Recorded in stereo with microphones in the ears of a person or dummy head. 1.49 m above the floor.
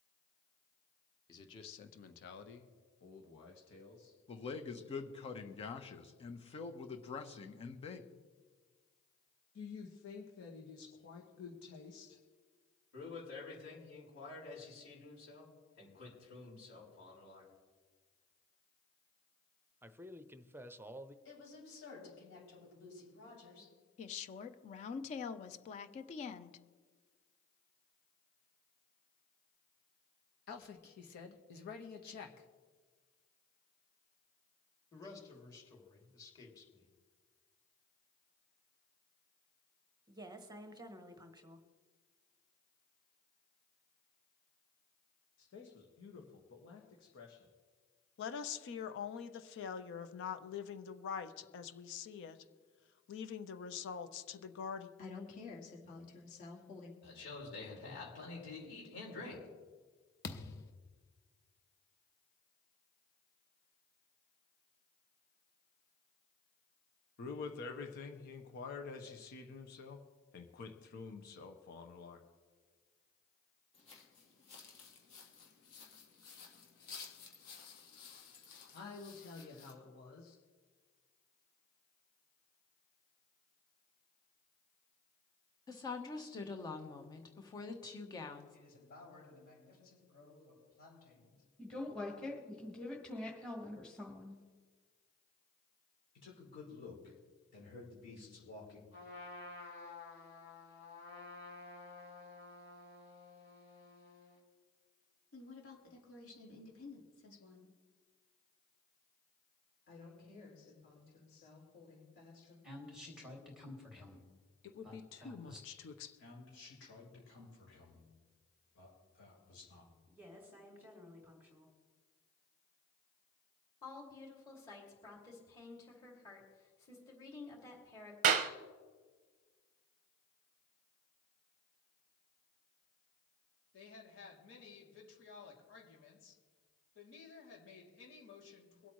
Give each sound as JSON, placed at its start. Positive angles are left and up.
{"t": 1.3, "sound": "a man speaking", "side_deg": 25, "distance_m": 1.3}
{"t": 4.3, "sound": "a man speaking", "side_deg": 35, "distance_m": 1.1}
{"t": 9.6, "sound": "a woman speaking", "side_deg": 70, "distance_m": 1.7}
{"t": 12.9, "sound": "a man speaking", "side_deg": 70, "distance_m": 5.5}
{"t": 19.8, "sound": "a man speaking", "side_deg": -15, "distance_m": 0.6}
{"t": 21.2, "sound": "a woman speaking", "side_deg": 85, "distance_m": 7.0}
{"t": 24.0, "sound": "a woman speaking", "side_deg": 40, "distance_m": 0.8}
{"t": 30.5, "sound": "a man speaking", "side_deg": 60, "distance_m": 1.5}
{"t": 34.9, "sound": "a man speaking", "side_deg": 25, "distance_m": 3.0}
{"t": 40.1, "sound": "a woman speaking", "side_deg": -25, "distance_m": 1.1}
{"t": 45.4, "sound": "a man speaking", "side_deg": 85, "distance_m": 1.8}
{"t": 48.2, "sound": "a woman speaking", "side_deg": 75, "distance_m": 1.0}
{"t": 55.0, "sound": "a woman speaking", "side_deg": 45, "distance_m": 2.5}
{"t": 57.0, "sound": "a man speaking", "side_deg": 75, "distance_m": 5.0}
{"t": 60.2, "sound": "a thud", "side_deg": 20, "distance_m": 0.8}
{"t": 67.2, "sound": "a man speaking", "side_deg": 60, "distance_m": 1.2}
{"t": 73.7, "sound": "footsteps", "side_deg": 40, "distance_m": 3.0}
{"t": 78.7, "sound": "a man speaking", "side_deg": 55, "distance_m": 1.8}
{"t": 85.7, "sound": "a woman speaking", "side_deg": 20, "distance_m": 1.2}
{"t": 88.5, "sound": "a man speaking", "side_deg": 65, "distance_m": 6.0}
{"t": 91.6, "sound": "a woman speaking", "side_deg": 5, "distance_m": 1.7}
{"t": 96.2, "sound": "a man speaking", "side_deg": 60, "distance_m": 6.0}
{"t": 98.9, "sound": "a trumpet", "side_deg": 70, "distance_m": 5.0}
{"t": 105.3, "sound": "a woman speaking", "side_deg": 85, "distance_m": 4.0}
{"t": 109.9, "sound": "a woman speaking", "side_deg": 70, "distance_m": 6.0}
{"t": 112.6, "sound": "a man speaking", "side_deg": -5, "distance_m": 2.5}
{"t": 114.6, "sound": "a woman speaking", "side_deg": 70, "distance_m": 1.0}
{"t": 116.2, "sound": "a man speaking", "side_deg": 80, "distance_m": 7.0}
{"t": 120.1, "sound": "a woman speaking", "side_deg": -10, "distance_m": 3.5}
{"t": 123.8, "sound": "a woman speaking", "side_deg": 20, "distance_m": 2.5}
{"t": 128.2, "sound": "a clap", "side_deg": -50, "distance_m": 0.7}
{"t": 133.7, "sound": "a woman speaking", "side_deg": 85, "distance_m": 3.0}